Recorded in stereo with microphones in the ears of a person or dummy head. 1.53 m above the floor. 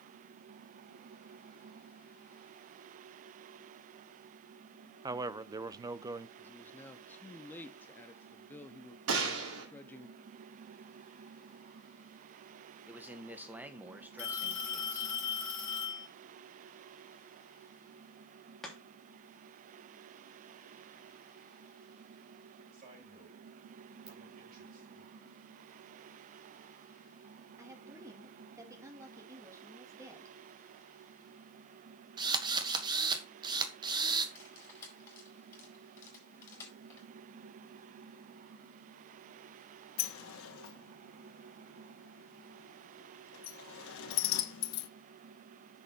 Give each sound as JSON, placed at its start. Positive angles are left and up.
{"t": 5.0, "sound": "a man speaking", "side_deg": -15, "distance_m": 0.5}
{"t": 6.4, "sound": "a man speaking", "side_deg": 20, "distance_m": 0.7}
{"t": 9.1, "sound": "a gunshot", "side_deg": -80, "distance_m": 3.0}
{"t": 12.9, "sound": "a man speaking", "side_deg": -10, "distance_m": 1.2}
{"t": 14.2, "sound": "a phone ringing", "side_deg": 15, "distance_m": 4.5}
{"t": 18.6, "sound": "chopping", "side_deg": 5, "distance_m": 3.0}
{"t": 22.7, "sound": "a man speaking", "side_deg": -40, "distance_m": 6.0}
{"t": 24.1, "sound": "a ringtone", "side_deg": -25, "distance_m": 3.5}
{"t": 27.6, "sound": "a woman speaking", "side_deg": -10, "distance_m": 2.5}
{"t": 32.2, "sound": "a drill", "side_deg": -20, "distance_m": 1.4}
{"t": 34.4, "sound": "cutlery clinking", "side_deg": 20, "distance_m": 4.5}
{"t": 40.0, "sound": "a sliding door", "side_deg": 70, "distance_m": 1.6}